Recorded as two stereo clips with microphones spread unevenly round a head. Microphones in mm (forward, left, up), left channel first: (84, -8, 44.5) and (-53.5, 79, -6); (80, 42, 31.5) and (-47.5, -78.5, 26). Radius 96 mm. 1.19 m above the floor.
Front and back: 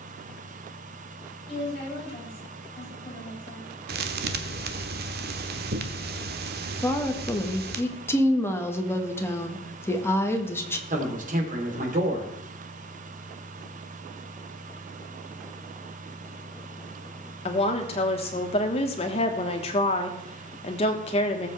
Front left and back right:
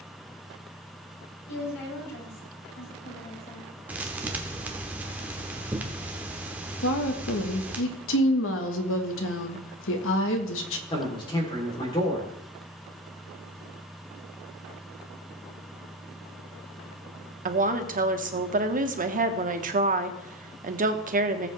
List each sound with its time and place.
1.5 s a woman speaking: 30° left, 8 m; by 3.7 s 20° left, 8.5 m
3.9 s a thud: 145° left, 0.9 m
6.8 s a woman speaking: 45° left, 1.7 m
10.9 s a man speaking: 110° left, 3.5 m
17.4 s a woman speaking: 95° right, 1.4 m